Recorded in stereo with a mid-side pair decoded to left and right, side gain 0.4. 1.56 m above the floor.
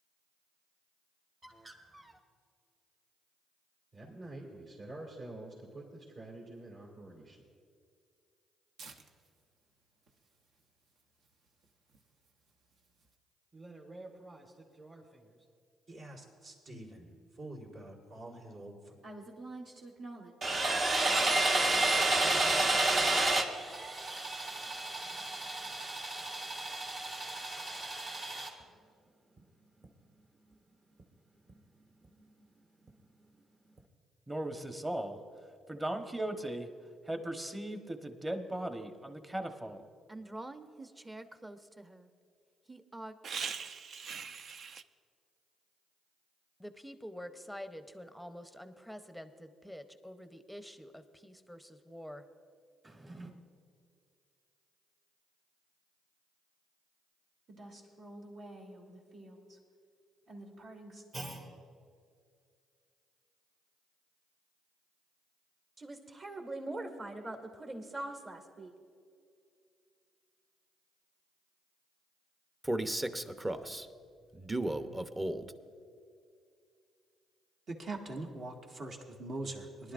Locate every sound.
1.4 s a bird: 25° right, 1.4 m
3.9 s a man speaking: 50° right, 2.5 m
8.8 s tearing paper: 65° right, 1.0 m
13.5 s a man speaking: 30° right, 1.7 m
15.9 s a man speaking: 60° right, 3.5 m
19.0 s a woman speaking: 60° right, 1.4 m
20.4 s sawing: 50° right, 1.5 m
23.5 s sawing: 55° right, 3 m
28.6 s tapping: 30° right, 1.0 m
34.3 s a man speaking: 15° right, 1.1 m
40.1 s a woman speaking: 15° right, 0.8 m
43.2 s laughter: 55° right, 0.6 m
46.6 s a woman speaking: straight ahead, 0.8 m
52.8 s a drawer: 35° right, 2 m
57.5 s a woman speaking: 65° right, 3 m
61.1 s a clunk: 55° right, 3 m
65.8 s a woman speaking: 40° right, 2 m
72.6 s a man speaking: 20° right, 0.8 m
77.7 s a man speaking: 55° right, 1.8 m